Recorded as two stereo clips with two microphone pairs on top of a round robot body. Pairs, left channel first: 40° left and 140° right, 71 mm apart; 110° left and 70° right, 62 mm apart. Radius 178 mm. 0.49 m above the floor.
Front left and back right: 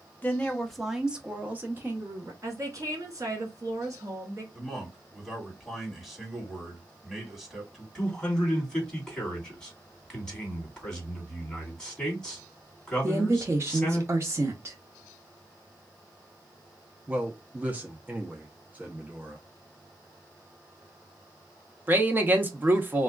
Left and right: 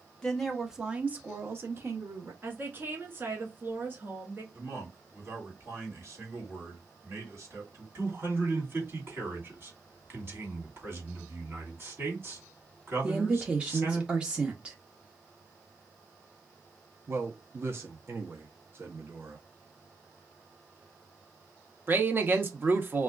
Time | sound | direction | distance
0.2 | a woman speaking | 40° left | 1.0 m
2.4 | a woman speaking | 110° right | 1.9 m
4.5 | a man speaking | 50° right | 2 m
8.0 | a man speaking | 35° right | 2 m
13.0 | a woman speaking | 120° right | 0.8 m
17.1 | a man speaking | 75° right | 0.8 m
21.9 | a man speaking | 85° right | 1.0 m